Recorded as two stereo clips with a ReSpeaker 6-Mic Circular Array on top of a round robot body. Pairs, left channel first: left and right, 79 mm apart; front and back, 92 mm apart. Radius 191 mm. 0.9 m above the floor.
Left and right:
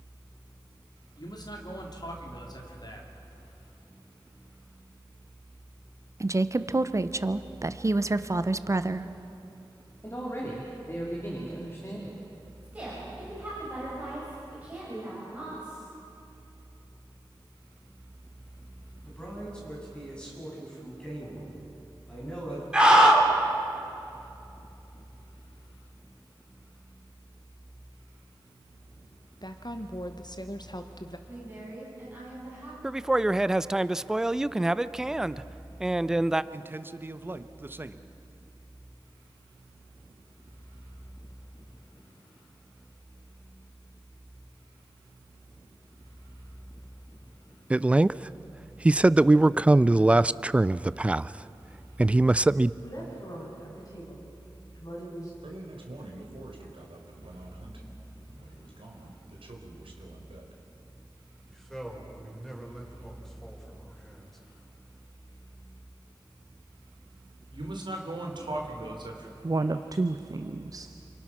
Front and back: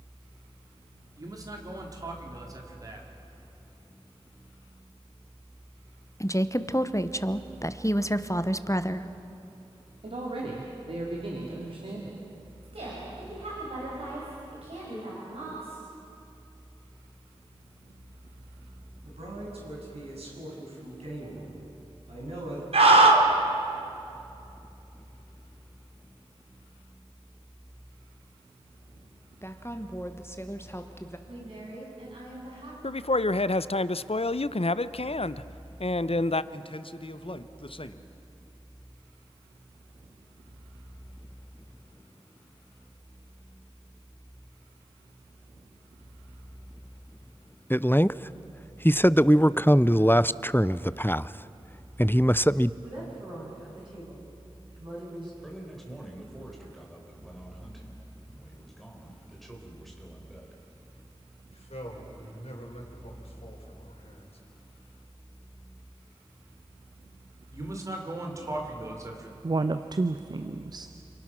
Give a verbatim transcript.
You must not go on talking with us after that. And Jacob told Rachel that he was her father's brother. And already they are beginning to understand it. Still, if we have the butterflies, we can't leave out the moths. The brides were to be escorted from Canaan. I know of... Back on board, the sailors helped develop. We married, and I am the happy. Before your head has time to spoil, you can have it canned. And in that intensity of light, the same. At length, he said that we were come to the last turn of the path, and he must set me. You must not go on talking to us after. One of two things.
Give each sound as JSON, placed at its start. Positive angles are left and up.
{"t": 1.2, "sound": "a man speaking", "azimuth_deg": 125, "distance_m": 3.0}
{"t": 6.2, "sound": "a woman speaking", "azimuth_deg": -50, "distance_m": 1.0}
{"t": 10.0, "sound": "a man speaking", "azimuth_deg": 155, "distance_m": 2.5}
{"t": 12.6, "sound": "a woman speaking", "azimuth_deg": -165, "distance_m": 5.5}
{"t": 19.1, "sound": "a man speaking", "azimuth_deg": 170, "distance_m": 7.5}
{"t": 22.7, "sound": "a scream", "azimuth_deg": -170, "distance_m": 4.0}
{"t": 29.4, "sound": "a woman speaking", "azimuth_deg": 60, "distance_m": 1.3}
{"t": 31.3, "sound": "a woman speaking", "azimuth_deg": -160, "distance_m": 9.0}
{"t": 32.8, "sound": "a man speaking", "azimuth_deg": -5, "distance_m": 0.6}
{"t": 36.5, "sound": "a man speaking", "azimuth_deg": -25, "distance_m": 1.1}
{"t": 47.7, "sound": "a man speaking", "azimuth_deg": -35, "distance_m": 0.6}
{"t": 52.8, "sound": "a woman speaking", "azimuth_deg": 140, "distance_m": 8.5}
{"t": 55.4, "sound": "a man speaking", "azimuth_deg": -90, "distance_m": 4.5}
{"t": 61.5, "sound": "a man speaking", "azimuth_deg": 0, "distance_m": 5.0}
{"t": 67.5, "sound": "a man speaking", "azimuth_deg": -120, "distance_m": 3.0}
{"t": 69.4, "sound": "a woman speaking", "azimuth_deg": -135, "distance_m": 0.7}